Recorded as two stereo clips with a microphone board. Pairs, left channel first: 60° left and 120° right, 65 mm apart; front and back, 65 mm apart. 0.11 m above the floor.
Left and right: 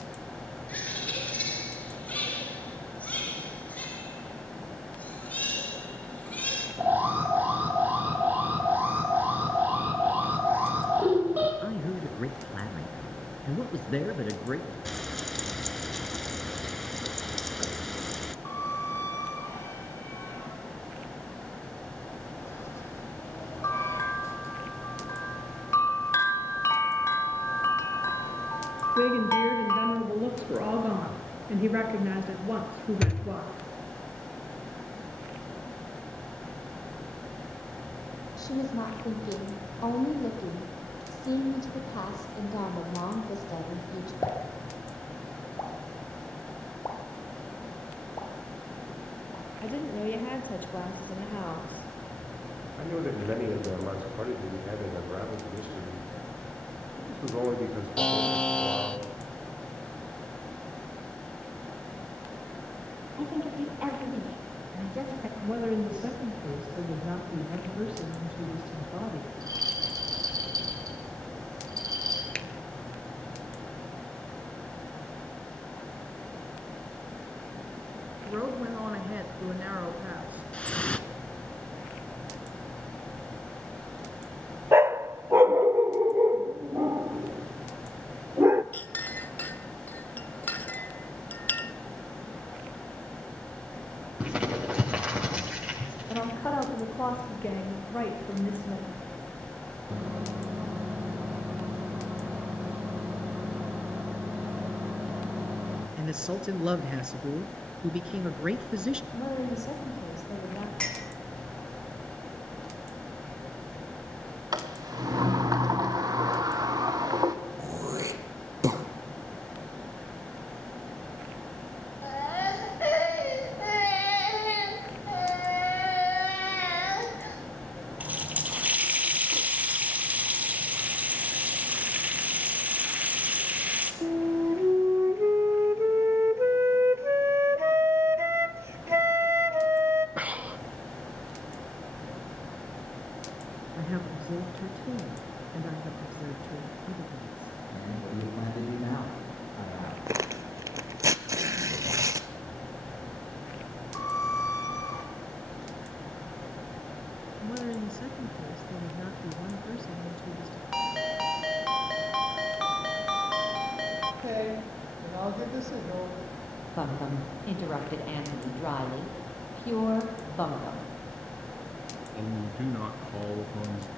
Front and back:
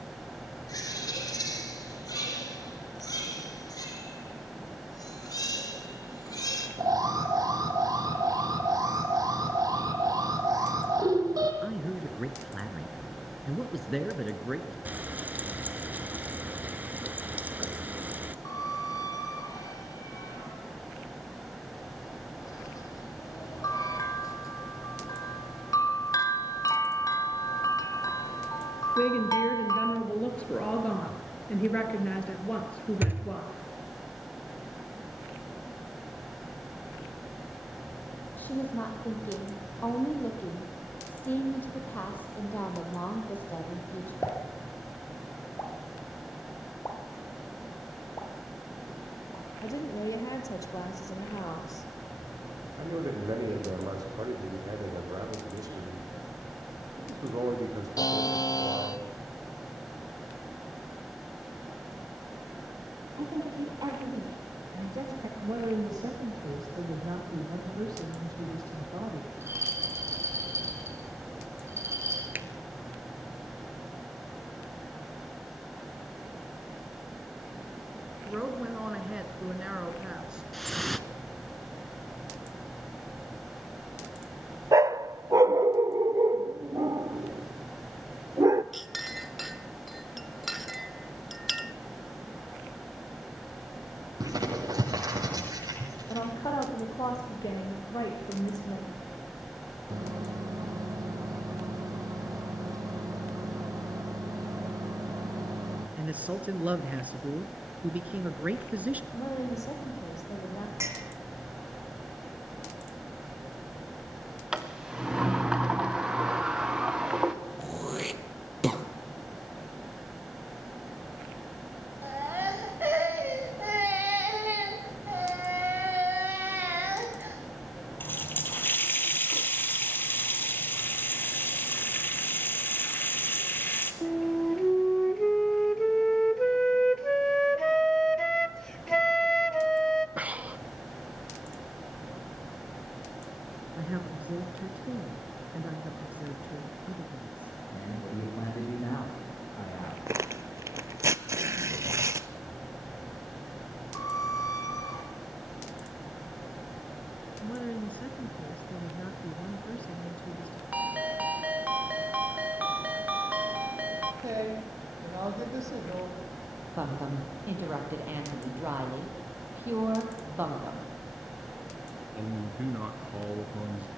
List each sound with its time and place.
0.7 s a bird: 5° right, 3.5 m
6.8 s an alarm: straight behind, 4 m
11.6 s a man speaking: 90° left, 1.4 m
14.8 s frying: 145° left, 1.1 m
18.4 s a squeak: 15° left, 3.5 m
23.6 s a bell: 20° left, 1.3 m
29.0 s a woman speaking: 65° right, 2.5 m
33.0 s a thud: 135° left, 0.5 m
38.4 s a woman speaking: 60° left, 4.5 m
44.2 s a pop: 40° left, 4.5 m
49.6 s a woman speaking: 5° left, 3 m
52.8 s a man speaking: 175° left, 6 m
58.0 s a buzzer: 10° right, 1.2 m
63.2 s a woman speaking: straight behind, 9 m
65.4 s a woman speaking: 175° left, 9 m
69.3 s a rattle: 135° right, 6 m
72.3 s a finger snap: 135° left, 1.7 m
78.3 s a woman speaking: 125° right, 1.7 m
80.5 s dripping: 85° left, 1.2 m
84.7 s a dog barking: 160° right, 0.7 m
88.7 s a clink: 95° left, 0.9 m
94.2 s crumpling: 170° left, 8.5 m
96.1 s a woman speaking: 5° left, 6.5 m
99.9 s a microwave: 175° left, 3.5 m
106.0 s a man speaking: 170° right, 1.3 m
109.1 s a woman speaking: 30° left, 5.5 m
110.8 s a clink: 135° left, 3.5 m
114.5 s a sliding door: 100° right, 2.5 m
117.6 s throat clearing: 95° right, 1.7 m
122.0 s a baby crying: 120° left, 4.5 m
128.0 s a running tap: 55° right, 1.7 m
134.0 s a flute: 80° right, 0.8 m
140.2 s breathing: 150° right, 0.6 m
143.8 s a woman speaking: 160° right, 1.6 m
147.7 s a man speaking: 40° left, 6.5 m
150.1 s tearing paper: 145° right, 0.8 m
153.9 s a squeak: 25° left, 2.5 m
157.4 s a woman speaking: 15° left, 1.3 m
160.7 s a ringtone: 170° left, 0.9 m
164.2 s a woman speaking: 150° right, 4.5 m
166.8 s a woman speaking: 125° left, 5 m
172.2 s a man speaking: 170° right, 1.2 m